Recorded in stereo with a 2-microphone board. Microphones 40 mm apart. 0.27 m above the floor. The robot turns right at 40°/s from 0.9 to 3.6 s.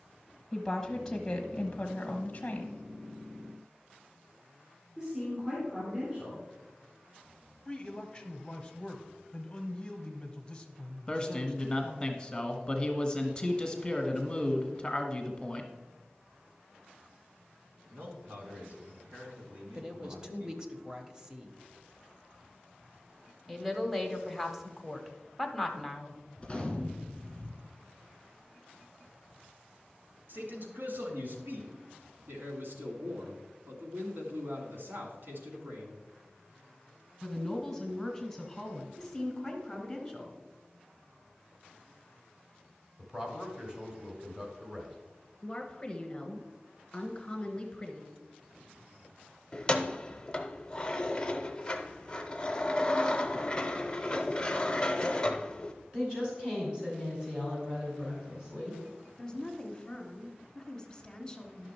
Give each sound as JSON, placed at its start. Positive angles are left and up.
{"t": 0.5, "sound": "a woman speaking", "side_deg": 15, "distance_m": 1.0}
{"t": 5.0, "sound": "a woman speaking", "side_deg": -20, "distance_m": 3.0}
{"t": 7.7, "sound": "a man speaking", "side_deg": 20, "distance_m": 1.1}
{"t": 11.1, "sound": "a man speaking", "side_deg": 15, "distance_m": 1.2}
{"t": 17.9, "sound": "a man speaking", "side_deg": -50, "distance_m": 2.5}
{"t": 19.7, "sound": "a woman speaking", "side_deg": -20, "distance_m": 1.0}
{"t": 23.5, "sound": "a woman speaking", "side_deg": -5, "distance_m": 1.1}
{"t": 26.4, "sound": "a gunshot", "side_deg": 25, "distance_m": 1.6}
{"t": 30.3, "sound": "a man speaking", "side_deg": -60, "distance_m": 2.5}
{"t": 32.3, "sound": "a man speaking", "side_deg": -65, "distance_m": 2.0}
{"t": 37.2, "sound": "a woman speaking", "side_deg": 5, "distance_m": 1.6}
{"t": 39.0, "sound": "a woman speaking", "side_deg": 5, "distance_m": 2.0}
{"t": 43.0, "sound": "a man speaking", "side_deg": -20, "distance_m": 1.5}
{"t": 45.4, "sound": "a woman speaking", "side_deg": 25, "distance_m": 1.3}
{"t": 49.5, "sound": "keys jangling", "side_deg": 20, "distance_m": 0.7}
{"t": 55.9, "sound": "a woman speaking", "side_deg": -10, "distance_m": 2.0}
{"t": 59.2, "sound": "a woman speaking", "side_deg": 15, "distance_m": 1.3}